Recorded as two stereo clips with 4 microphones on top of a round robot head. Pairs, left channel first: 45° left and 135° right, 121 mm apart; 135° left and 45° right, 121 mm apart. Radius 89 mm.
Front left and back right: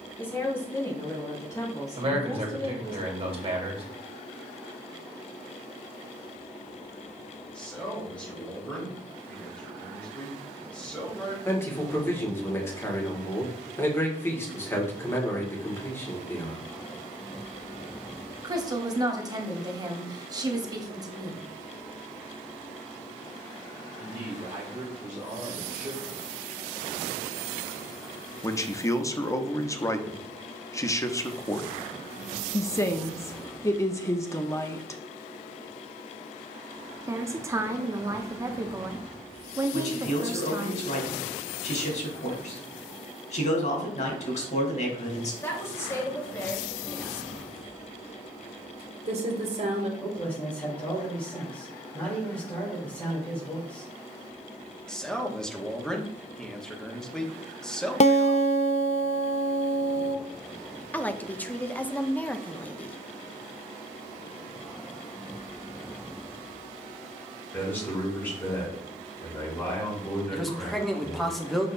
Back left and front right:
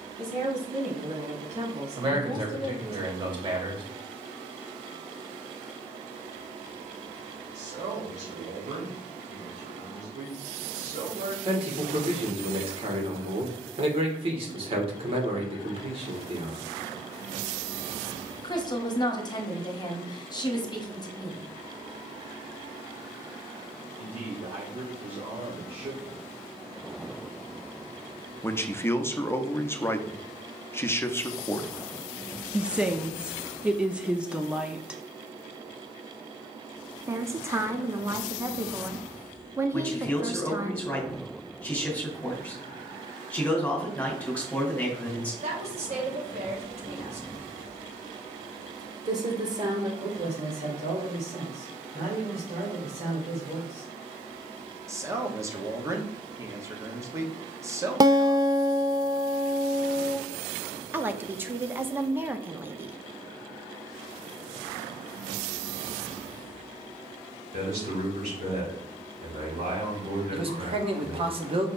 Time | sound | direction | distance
0.2 | a woman speaking | 30° right | 4 m
2.0 | a man speaking | 95° right | 2.5 m
7.5 | a man speaking | 35° right | 3.5 m
11.4 | a man speaking | 20° right | 2 m
18.4 | a woman speaking | straight behind | 1.4 m
24.0 | a man speaking | 75° right | 1.7 m
28.4 | a man speaking | 85° left | 0.8 m
32.5 | a woman speaking | 20° left | 0.7 m
37.1 | a woman speaking | 90° right | 0.9 m
39.7 | a man speaking | 55° left | 2.5 m
45.4 | a woman speaking | 20° right | 2.5 m
47.3 | typing on a keyboard | 105° right | 1.3 m
50.0 | a man speaking | 25° right | 3.5 m
54.9 | a man speaking | 35° right | 1.2 m
58.0 | a guitar | 15° left | 0.6 m
60.9 | a woman speaking | 10° right | 0.7 m
67.5 | a man speaking | 30° right | 4.5 m
70.3 | a man speaking | 45° right | 1.4 m